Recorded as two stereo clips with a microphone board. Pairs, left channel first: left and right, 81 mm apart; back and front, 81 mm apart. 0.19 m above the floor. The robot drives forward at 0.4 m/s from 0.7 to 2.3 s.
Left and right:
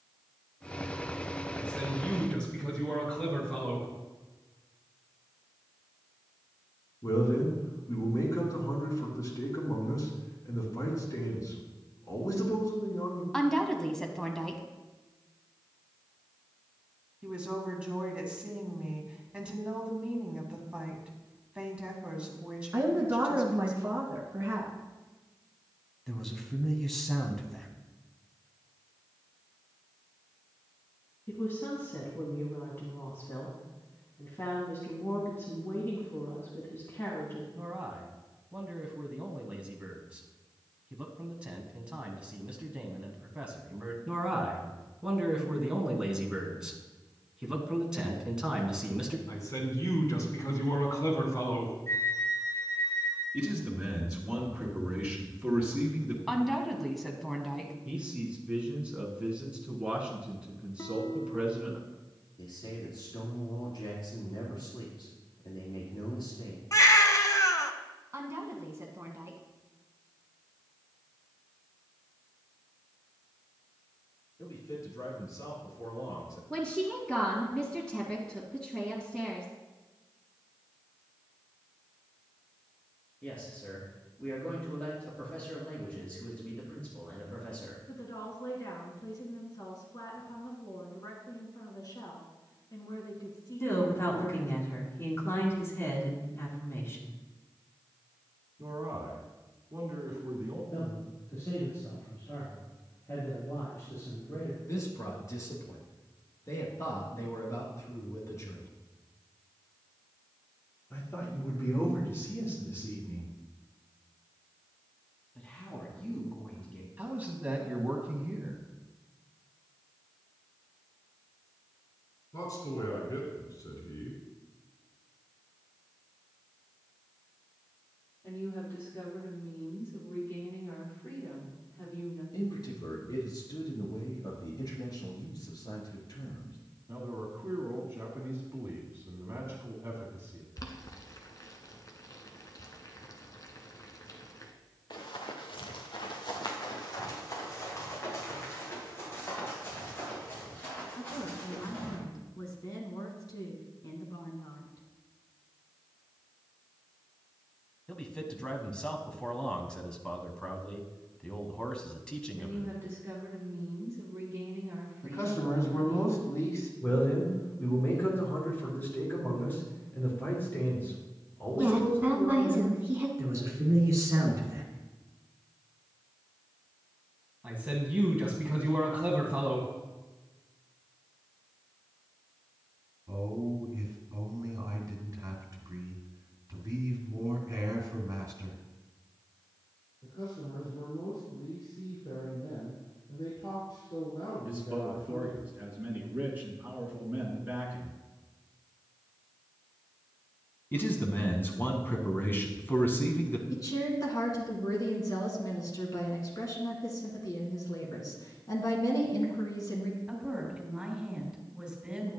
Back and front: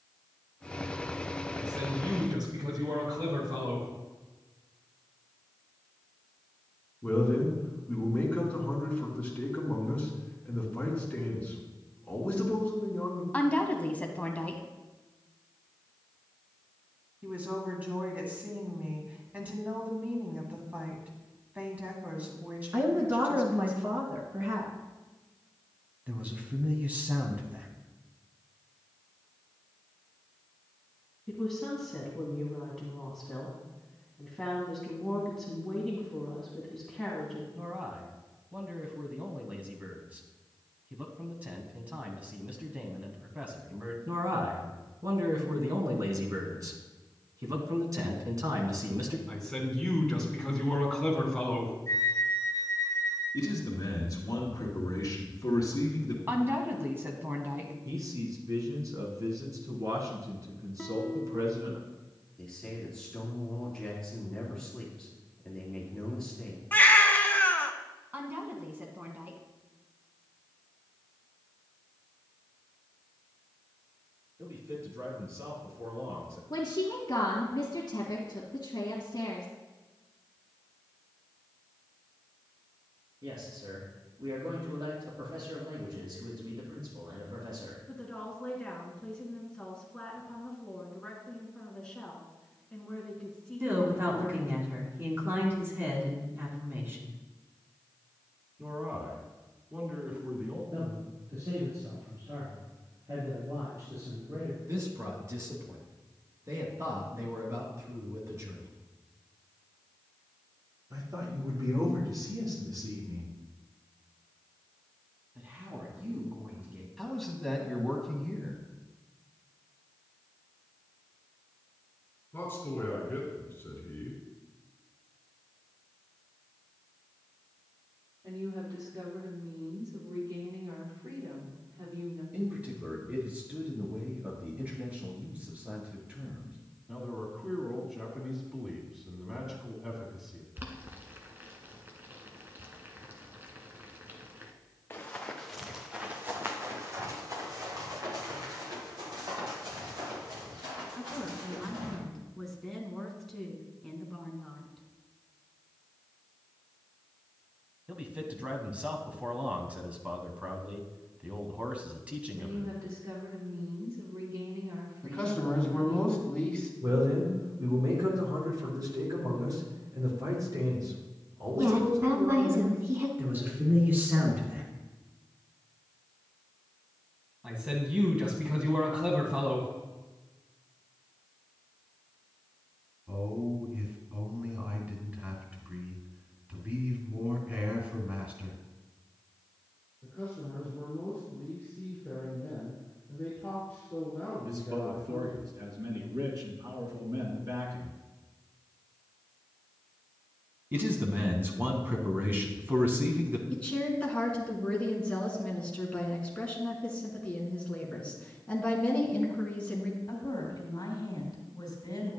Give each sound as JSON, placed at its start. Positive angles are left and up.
{"t": 1.5, "sound": "a man speaking", "azimuth_deg": 10, "distance_m": 3.5}
{"t": 7.0, "sound": "a man speaking", "azimuth_deg": 110, "distance_m": 2.5}
{"t": 13.3, "sound": "a woman speaking", "azimuth_deg": 160, "distance_m": 1.0}
{"t": 17.2, "sound": "a woman speaking", "azimuth_deg": -35, "distance_m": 1.6}
{"t": 22.7, "sound": "a woman speaking", "azimuth_deg": -40, "distance_m": 1.6}
{"t": 26.1, "sound": "a man speaking", "azimuth_deg": 10, "distance_m": 1.1}
{"t": 31.3, "sound": "a woman speaking", "azimuth_deg": 100, "distance_m": 1.6}
{"t": 37.5, "sound": "a man speaking", "azimuth_deg": -40, "distance_m": 1.1}
{"t": 44.1, "sound": "a man speaking", "azimuth_deg": -15, "distance_m": 1.6}
{"t": 49.3, "sound": "a man speaking", "azimuth_deg": 100, "distance_m": 2.5}
{"t": 51.9, "sound": "a flute", "azimuth_deg": 135, "distance_m": 2.5}
{"t": 53.3, "sound": "a man speaking", "azimuth_deg": -170, "distance_m": 2.0}
{"t": 56.3, "sound": "a woman speaking", "azimuth_deg": 0, "distance_m": 1.1}
{"t": 57.9, "sound": "a man speaking", "azimuth_deg": -20, "distance_m": 1.7}
{"t": 60.8, "sound": "a guitar", "azimuth_deg": 105, "distance_m": 0.8}
{"t": 62.4, "sound": "a man speaking", "azimuth_deg": 100, "distance_m": 3.0}
{"t": 66.7, "sound": "a baby crying", "azimuth_deg": 115, "distance_m": 0.7}
{"t": 68.1, "sound": "a woman speaking", "azimuth_deg": -55, "distance_m": 1.4}
{"t": 74.4, "sound": "a man speaking", "azimuth_deg": 50, "distance_m": 3.5}
{"t": 76.5, "sound": "a woman speaking", "azimuth_deg": 170, "distance_m": 1.9}
{"t": 83.2, "sound": "a man speaking", "azimuth_deg": 15, "distance_m": 3.0}
{"t": 87.9, "sound": "a woman speaking", "azimuth_deg": 100, "distance_m": 2.0}
{"t": 93.6, "sound": "a woman speaking", "azimuth_deg": 50, "distance_m": 2.0}
{"t": 98.6, "sound": "a man speaking", "azimuth_deg": -65, "distance_m": 2.0}
{"t": 100.7, "sound": "a man speaking", "azimuth_deg": 40, "distance_m": 3.0}
{"t": 104.7, "sound": "a man speaking", "azimuth_deg": 45, "distance_m": 2.5}
{"t": 110.9, "sound": "a man speaking", "azimuth_deg": 35, "distance_m": 4.0}
{"t": 115.3, "sound": "a woman speaking", "azimuth_deg": 35, "distance_m": 1.7}
{"t": 117.0, "sound": "a man speaking", "azimuth_deg": -100, "distance_m": 1.4}
{"t": 122.3, "sound": "a man speaking", "azimuth_deg": 120, "distance_m": 3.0}
{"t": 128.2, "sound": "a woman speaking", "azimuth_deg": 30, "distance_m": 4.5}
{"t": 132.3, "sound": "a man speaking", "azimuth_deg": 70, "distance_m": 3.0}
{"t": 136.9, "sound": "a man speaking", "azimuth_deg": -80, "distance_m": 1.8}
{"t": 140.6, "sound": "boiling", "azimuth_deg": 60, "distance_m": 0.9}
{"t": 144.9, "sound": "running footsteps", "azimuth_deg": 115, "distance_m": 1.6}
{"t": 150.9, "sound": "a woman speaking", "azimuth_deg": 90, "distance_m": 1.6}
{"t": 157.9, "sound": "a man speaking", "azimuth_deg": 35, "distance_m": 1.0}
{"t": 162.4, "sound": "a woman speaking", "azimuth_deg": -35, "distance_m": 3.0}
{"t": 165.0, "sound": "a man speaking", "azimuth_deg": 110, "distance_m": 2.0}
{"t": 166.8, "sound": "a man speaking", "azimuth_deg": 30, "distance_m": 3.0}
{"t": 171.6, "sound": "a woman speaking", "azimuth_deg": -35, "distance_m": 1.7}
{"t": 173.2, "sound": "a man speaking", "azimuth_deg": -60, "distance_m": 2.0}
{"t": 177.4, "sound": "a man speaking", "azimuth_deg": -55, "distance_m": 1.4}
{"t": 183.1, "sound": "a man speaking", "azimuth_deg": -65, "distance_m": 2.5}
{"t": 190.0, "sound": "a man speaking", "azimuth_deg": 105, "distance_m": 4.0}
{"t": 194.4, "sound": "a man speaking", "azimuth_deg": -25, "distance_m": 2.0}
{"t": 200.7, "sound": "a man speaking", "azimuth_deg": 45, "distance_m": 1.3}
{"t": 203.5, "sound": "a woman speaking", "azimuth_deg": 110, "distance_m": 1.9}
{"t": 210.1, "sound": "a woman speaking", "azimuth_deg": -165, "distance_m": 2.5}